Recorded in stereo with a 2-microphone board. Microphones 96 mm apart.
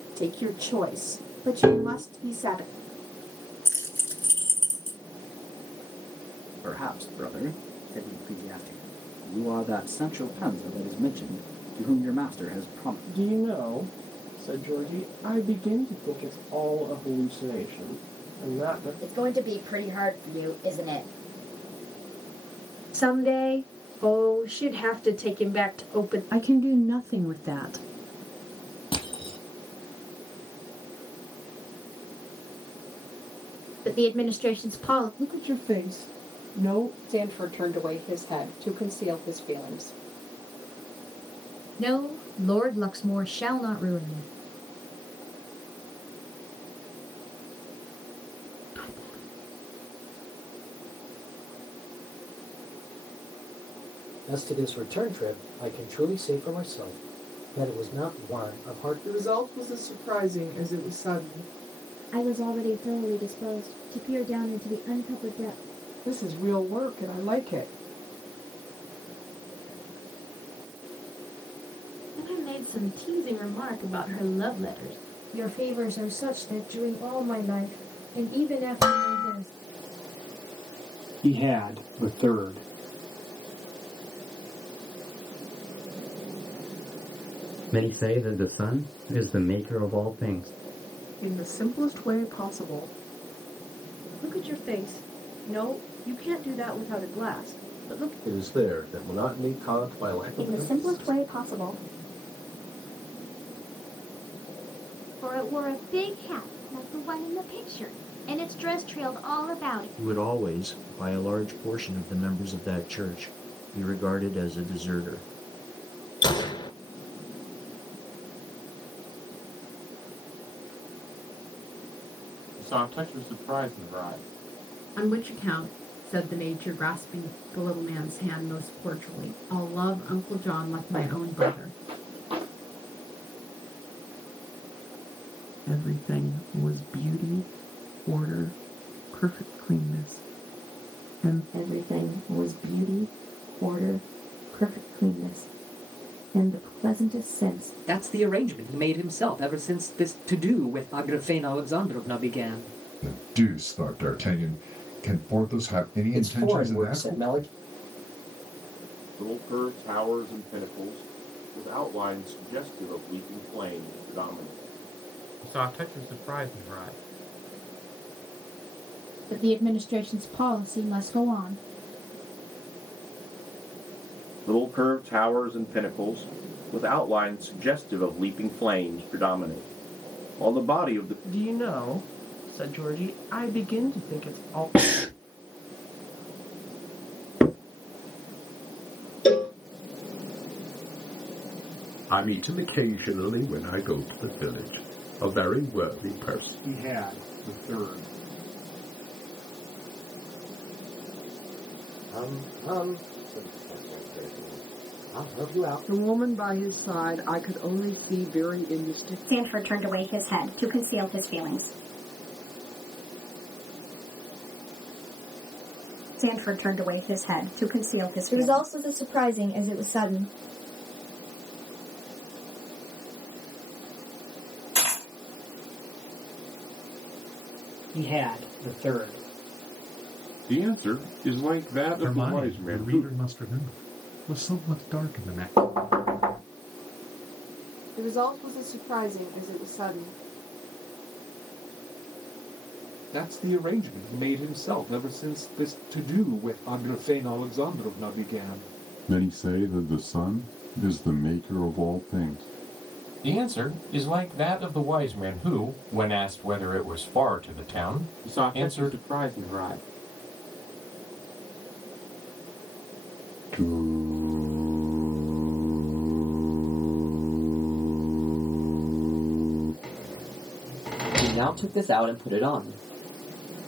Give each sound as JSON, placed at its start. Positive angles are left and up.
{"t": 0.2, "sound": "a woman speaking", "side_deg": -45, "distance_m": 1.9}
{"t": 1.6, "sound": "a piano", "side_deg": -30, "distance_m": 1.0}
{"t": 3.6, "sound": "keys jangling", "side_deg": 25, "distance_m": 0.8}
{"t": 6.6, "sound": "a man speaking", "side_deg": -25, "distance_m": 1.7}
{"t": 13.1, "sound": "a woman speaking", "side_deg": -55, "distance_m": 3.0}
{"t": 19.0, "sound": "a woman speaking", "side_deg": -40, "distance_m": 1.8}
{"t": 22.9, "sound": "a woman speaking", "side_deg": -10, "distance_m": 1.3}
{"t": 26.3, "sound": "a woman speaking", "side_deg": -30, "distance_m": 1.2}
{"t": 28.9, "sound": "crushing", "side_deg": 60, "distance_m": 1.3}
{"t": 33.9, "sound": "a woman speaking", "side_deg": 15, "distance_m": 1.6}
{"t": 35.2, "sound": "a woman speaking", "side_deg": -45, "distance_m": 2.5}
{"t": 37.1, "sound": "a woman speaking", "side_deg": -45, "distance_m": 3.0}
{"t": 41.8, "sound": "a woman speaking", "side_deg": 0, "distance_m": 1.3}
{"t": 48.8, "sound": "whispering", "side_deg": 20, "distance_m": 1.2}
{"t": 54.3, "sound": "a man speaking", "side_deg": -45, "distance_m": 3.5}
{"t": 59.0, "sound": "a woman speaking", "side_deg": -40, "distance_m": 2.0}
{"t": 62.1, "sound": "a woman speaking", "side_deg": -20, "distance_m": 2.5}
{"t": 66.0, "sound": "a woman speaking", "side_deg": -70, "distance_m": 4.0}
{"t": 72.2, "sound": "a woman speaking", "side_deg": 15, "distance_m": 1.9}
{"t": 75.3, "sound": "a woman speaking", "side_deg": -25, "distance_m": 2.0}
{"t": 78.8, "sound": "dishes clattering", "side_deg": -35, "distance_m": 1.9}
{"t": 81.2, "sound": "a man speaking", "side_deg": -60, "distance_m": 3.5}
{"t": 87.7, "sound": "a man speaking", "side_deg": -10, "distance_m": 1.4}
{"t": 91.2, "sound": "a woman speaking", "side_deg": 35, "distance_m": 1.3}
{"t": 94.2, "sound": "a woman speaking", "side_deg": -5, "distance_m": 1.7}
{"t": 98.2, "sound": "a man speaking", "side_deg": -60, "distance_m": 3.5}
{"t": 100.4, "sound": "a woman speaking", "side_deg": -45, "distance_m": 3.5}
{"t": 105.2, "sound": "a woman speaking", "side_deg": 15, "distance_m": 1.2}
{"t": 110.0, "sound": "a man speaking", "side_deg": 0, "distance_m": 1.1}
{"t": 116.2, "sound": "a gunshot", "side_deg": 50, "distance_m": 0.7}
{"t": 122.6, "sound": "a man speaking", "side_deg": -65, "distance_m": 4.0}
{"t": 125.0, "sound": "a woman speaking", "side_deg": 20, "distance_m": 1.8}
{"t": 130.9, "sound": "a zipper", "side_deg": -75, "distance_m": 3.0}
{"t": 135.7, "sound": "a woman speaking", "side_deg": 20, "distance_m": 1.2}
{"t": 141.5, "sound": "a woman speaking", "side_deg": -55, "distance_m": 2.5}
{"t": 147.9, "sound": "a man speaking", "side_deg": -25, "distance_m": 2.0}
{"t": 153.0, "sound": "a man speaking", "side_deg": -35, "distance_m": 3.0}
{"t": 156.1, "sound": "a man speaking", "side_deg": -40, "distance_m": 4.0}
{"t": 159.2, "sound": "a man speaking", "side_deg": -55, "distance_m": 3.0}
{"t": 165.4, "sound": "a man speaking", "side_deg": -15, "distance_m": 1.4}
{"t": 169.3, "sound": "a woman speaking", "side_deg": -65, "distance_m": 4.0}
{"t": 174.5, "sound": "a man speaking", "side_deg": -25, "distance_m": 1.9}
{"t": 181.2, "sound": "a woman speaking", "side_deg": 15, "distance_m": 1.1}
{"t": 184.8, "sound": "breathing", "side_deg": -15, "distance_m": 1.7}
{"t": 187.4, "sound": "a crack", "side_deg": 0, "distance_m": 1.5}
{"t": 189.2, "sound": "a cowbell", "side_deg": 5, "distance_m": 1.2}
{"t": 192.1, "sound": "a man speaking", "side_deg": 20, "distance_m": 1.5}
{"t": 196.6, "sound": "a man speaking", "side_deg": -30, "distance_m": 2.0}
{"t": 202.1, "sound": "a man speaking", "side_deg": -50, "distance_m": 2.5}
{"t": 205.9, "sound": "a woman speaking", "side_deg": -10, "distance_m": 1.2}
{"t": 209.3, "sound": "a woman speaking", "side_deg": -20, "distance_m": 1.8}
{"t": 216.2, "sound": "a woman speaking", "side_deg": -30, "distance_m": 1.4}
{"t": 218.3, "sound": "a woman speaking", "side_deg": -30, "distance_m": 3.0}
{"t": 224.8, "sound": "a dropped coin", "side_deg": -85, "distance_m": 4.0}
{"t": 227.9, "sound": "a man speaking", "side_deg": -25, "distance_m": 3.0}
{"t": 230.5, "sound": "a man speaking", "side_deg": -15, "distance_m": 1.5}
{"t": 232.0, "sound": "a man speaking", "side_deg": -10, "distance_m": 1.5}
{"t": 235.6, "sound": "knocking", "side_deg": -75, "distance_m": 3.5}
{"t": 238.0, "sound": "a woman speaking", "side_deg": -45, "distance_m": 3.0}
{"t": 243.1, "sound": "a man speaking", "side_deg": -50, "distance_m": 2.5}
{"t": 249.1, "sound": "a man speaking", "side_deg": -50, "distance_m": 3.0}
{"t": 253.2, "sound": "a man speaking", "side_deg": -70, "distance_m": 4.5}
{"t": 258.2, "sound": "a man speaking", "side_deg": -70, "distance_m": 4.0}
{"t": 263.5, "sound": "singing", "side_deg": -25, "distance_m": 1.1}
{"t": 269.8, "sound": "a rattle", "side_deg": -10, "distance_m": 1.9}
{"t": 271.2, "sound": "a man speaking", "side_deg": -55, "distance_m": 3.0}